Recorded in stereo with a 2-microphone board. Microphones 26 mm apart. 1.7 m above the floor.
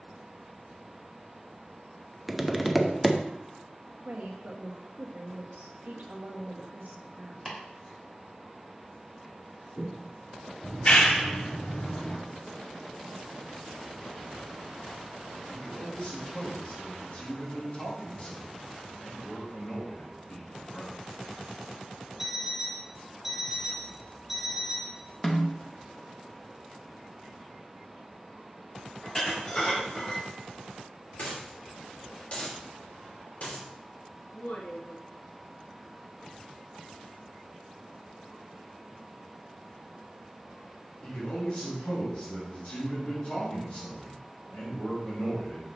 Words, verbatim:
Wait, but with quivering, it's each alone with a piece of ground. Well, this is totally serious. You have been talking to someone. You're annoyed at being around. You can only suppose that the two had been talking to someone and were annoyed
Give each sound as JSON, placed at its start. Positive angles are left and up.
{"t": 2.3, "sound": "tapping", "side_deg": 0, "distance_m": 0.5}
{"t": 4.0, "sound": "a woman speaking", "side_deg": -70, "distance_m": 1.4}
{"t": 7.5, "sound": "chopping", "side_deg": 10, "distance_m": 1.6}
{"t": 10.6, "sound": "a clap", "side_deg": 50, "distance_m": 3.5}
{"t": 15.5, "sound": "a man speaking", "side_deg": 45, "distance_m": 2.5}
{"t": 22.2, "sound": "an alarm clock", "side_deg": -10, "distance_m": 2.0}
{"t": 25.2, "sound": "a snare drum", "side_deg": 20, "distance_m": 1.0}
{"t": 29.0, "sound": "dishes clattering", "side_deg": 30, "distance_m": 3.0}
{"t": 31.2, "sound": "a dropped coin", "side_deg": 65, "distance_m": 3.0}
{"t": 34.3, "sound": "a woman speaking", "side_deg": 80, "distance_m": 1.3}
{"t": 41.0, "sound": "a man speaking", "side_deg": 60, "distance_m": 3.0}